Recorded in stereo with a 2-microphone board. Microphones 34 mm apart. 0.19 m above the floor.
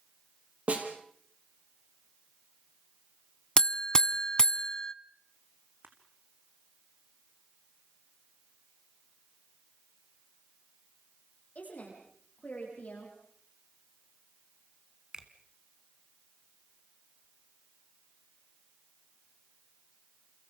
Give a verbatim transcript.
Isn't it? Queried Theo.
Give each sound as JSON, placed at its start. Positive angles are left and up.
{"t": 0.7, "sound": "a snare drum", "side_deg": -45, "distance_m": 3.0}
{"t": 3.6, "sound": "a buzzer", "side_deg": 20, "distance_m": 0.6}
{"t": 5.8, "sound": "crushing", "side_deg": -80, "distance_m": 3.0}
{"t": 11.6, "sound": "a woman speaking", "side_deg": 50, "distance_m": 9.5}
{"t": 15.1, "sound": "a finger snap", "side_deg": -25, "distance_m": 1.8}